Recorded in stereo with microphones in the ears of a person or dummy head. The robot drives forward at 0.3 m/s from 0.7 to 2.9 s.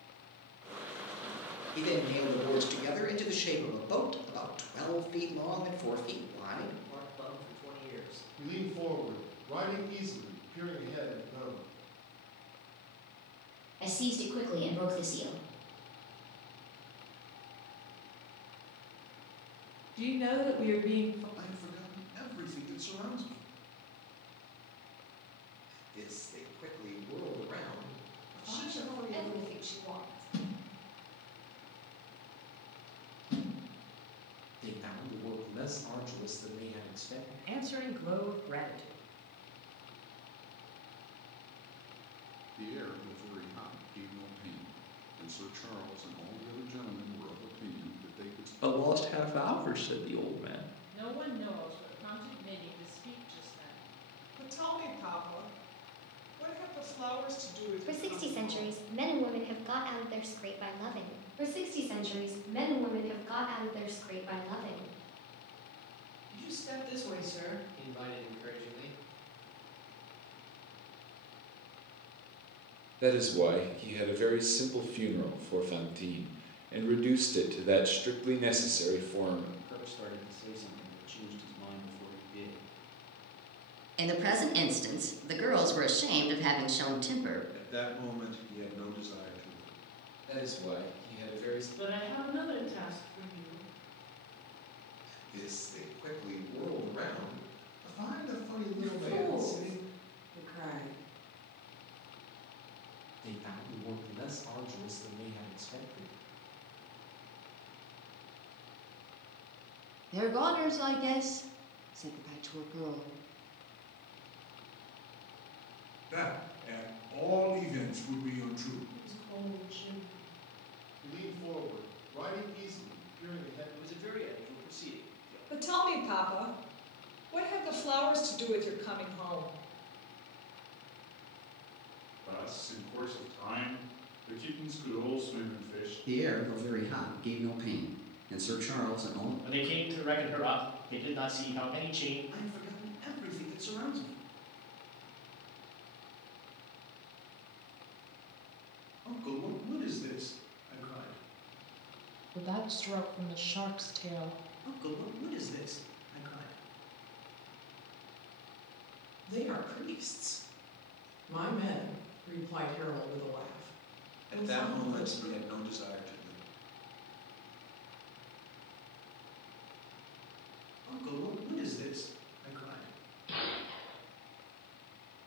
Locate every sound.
1.8 s a man speaking: 35° left (ahead or behind), 1.2 m; by 6.8 s 45° left (ahead or behind), 0.9 m
6.9 s a man speaking: 10° left (ahead or behind), 1.9 m
8.4 s a man speaking: 25° right (ahead or behind), 1.1 m
13.8 s a woman speaking: 35° left (ahead or behind), 1.6 m
20.0 s a woman speaking: 65° left (ahead or behind), 0.6 m
21.4 s a man speaking: 20° left (ahead or behind), 1.1 m
25.7 s a man speaking: centre (ahead or behind), 1.0 m
28.4 s a woman speaking: 5° right (ahead or behind), 1.8 m
30.3 s a whoosh: 80° left, 0.7 m
34.6 s a man speaking: 65° left (ahead or behind), 0.7 m
37.3 s a man speaking: 50° right (ahead or behind), 0.6 m
42.6 s a man speaking: 5° right (ahead or behind), 0.6 m
48.6 s a man speaking: 65° left (ahead or behind), 0.6 m
50.9 s a woman speaking: 40° right (ahead or behind), 1.5 m
54.4 s a woman speaking: 70° left (ahead or behind), 1.2 m
57.9 s a woman speaking: 35° right (ahead or behind), 0.7 m
61.4 s a woman speaking: 10° right (ahead or behind), 2 m
66.3 s a man speaking: 45° left (ahead or behind), 2 m
73.0 s a man speaking: 35° right (ahead or behind), 0.5 m
79.7 s a man speaking: 40° left (ahead or behind), 0.9 m
84.0 s a woman speaking: 55° right (ahead or behind), 0.6 m
87.5 s a man speaking: 10° left (ahead or behind), 1.6 m
90.3 s a man speaking: 75° left (ahead or behind), 2 m
91.8 s a woman speaking: 45° left (ahead or behind), 1.2 m
95.1 s a man speaking: 65° left (ahead or behind), 1.6 m
98.8 s a woman speaking: 25° right (ahead or behind), 1.7 m
103.2 s a man speaking: 25° left (ahead or behind), 2 m
110.1 s a woman speaking: 20° right (ahead or behind), 0.6 m
116.1 s a man speaking: 55° left (ahead or behind), 1.3 m
118.9 s a woman speaking: 80° left, 1.5 m
121.0 s a man speaking: 35° left (ahead or behind), 1.6 m
123.7 s a man speaking: 50° left (ahead or behind), 0.7 m
125.5 s a woman speaking: 30° left (ahead or behind), 0.9 m
132.2 s a man speaking: 40° left (ahead or behind), 1.8 m
136.1 s a man speaking: 45° right (ahead or behind), 1.0 m
139.4 s a man speaking: 20° left (ahead or behind), 1.4 m
142.3 s a man speaking: 10° left (ahead or behind), 2 m
149.1 s a man speaking: 20° left (ahead or behind), 1.9 m
152.3 s a woman speaking: 25° right (ahead or behind), 0.6 m
154.7 s a man speaking: 65° left (ahead or behind), 0.9 m
159.3 s a woman speaking: 70° left (ahead or behind), 1.6 m
164.3 s a man speaking: 80° left, 1.0 m
170.9 s a man speaking: 70° left (ahead or behind), 1.8 m
173.3 s a gunshot: 65° left (ahead or behind), 1.0 m